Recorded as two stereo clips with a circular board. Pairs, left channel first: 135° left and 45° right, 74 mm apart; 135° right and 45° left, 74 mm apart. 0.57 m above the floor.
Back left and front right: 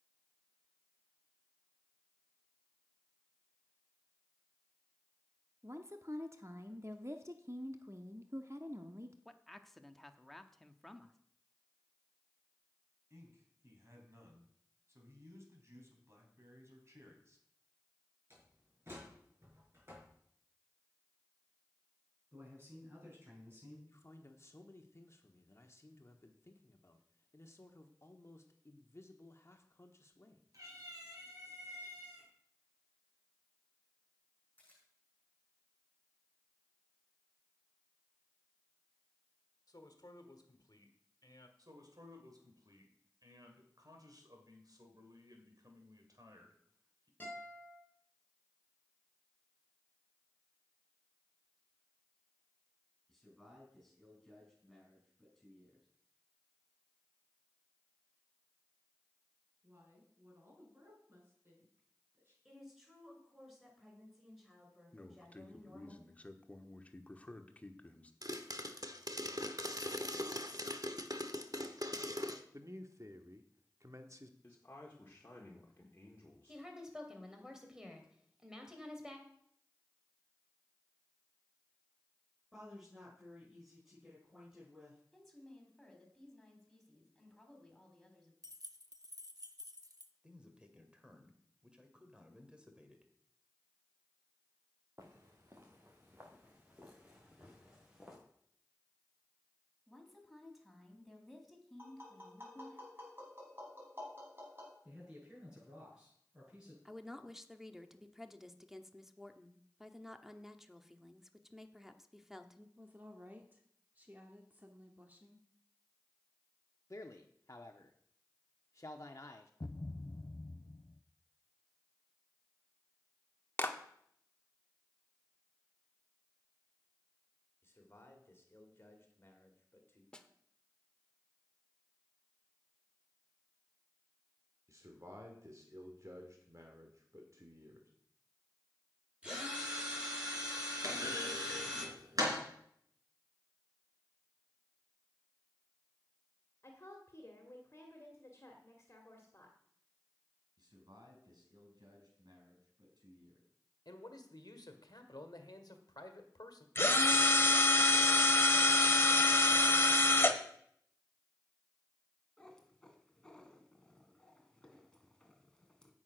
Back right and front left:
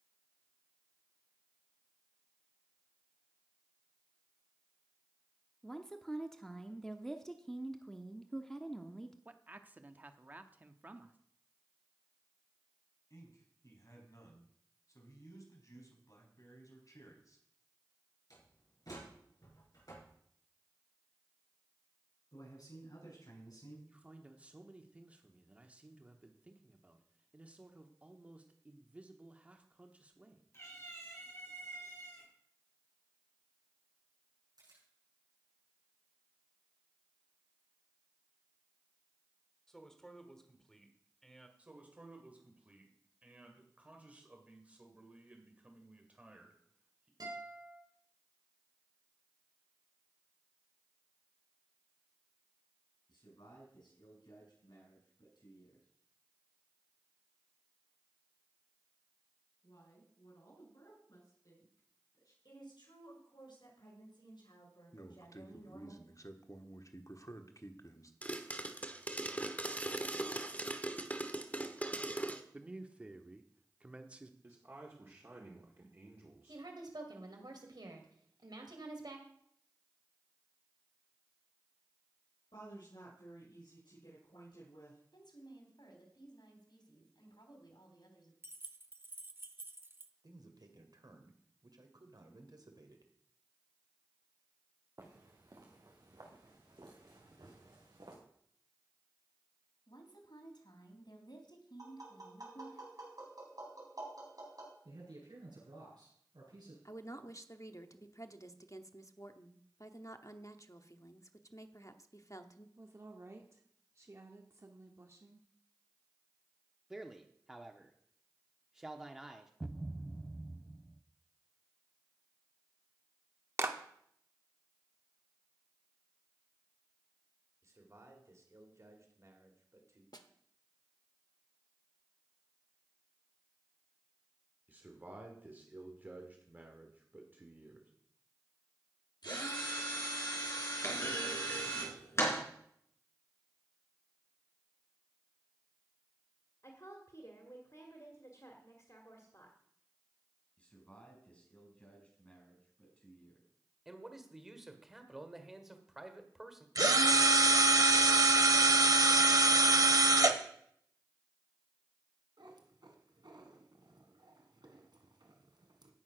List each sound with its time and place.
5.6 s a woman speaking: 55° right, 0.8 m
9.2 s a man speaking: 50° left, 0.8 m
13.1 s a man speaking: 95° right, 4 m
18.3 s a door slam: 100° right, 6 m
22.3 s a man speaking: 100° right, 6.5 m
23.9 s a man speaking: 110° left, 1.2 m
30.5 s a cat meowing: 85° right, 4.5 m
34.6 s a camera shutter: 65° left, 7 m
39.7 s a man speaking: 140° left, 1.7 m
41.6 s a man speaking: 25° right, 2.5 m
47.2 s a guitar: 65° left, 5 m
53.1 s a man speaking: 135° right, 6 m
59.6 s a woman speaking: 100° right, 7 m
62.5 s a woman speaking: 130° right, 6.5 m
64.9 s a man speaking: 160° right, 1.1 m
68.2 s a pop: 65° right, 1.0 m
72.5 s a man speaking: 25° right, 1.0 m
74.4 s a man speaking: 85° left, 1.8 m
76.5 s a woman speaking: 35° left, 2.5 m
82.5 s a woman speaking: 130° right, 6 m
85.1 s a woman speaking: 140° right, 3.5 m
88.4 s keys jangling: 15° right, 0.8 m
90.2 s a man speaking: 30° left, 2 m
95.0 s footsteps: straight ahead, 3 m; by 98.2 s 35° left, 5.5 m
99.9 s a woman speaking: 135° right, 3 m
101.8 s tapping: 10° left, 4.5 m
104.8 s a man speaking: 35° left, 7 m
106.8 s a woman speaking: 130° right, 0.9 m
112.8 s a woman speaking: 15° left, 1.1 m
116.9 s a man speaking: 125° left, 0.8 m
119.6 s a thud: 130° left, 0.6 m
123.6 s a clap: 85° left, 1.0 m
127.6 s a man speaking: 85° left, 2.5 m
130.1 s a snare drum: 150° right, 0.9 m
134.7 s a man speaking: 15° right, 1.7 m
139.2 s a drill: 120° right, 7 m
140.8 s a clunk: 80° right, 4 m
146.6 s a woman speaking: 175° right, 1.7 m
150.6 s a man speaking: 60° right, 5 m
153.8 s a man speaking: 130° left, 1.6 m
156.8 s a drill: 80° left, 1.1 m
162.4 s a cat meowing: 55° left, 1.8 m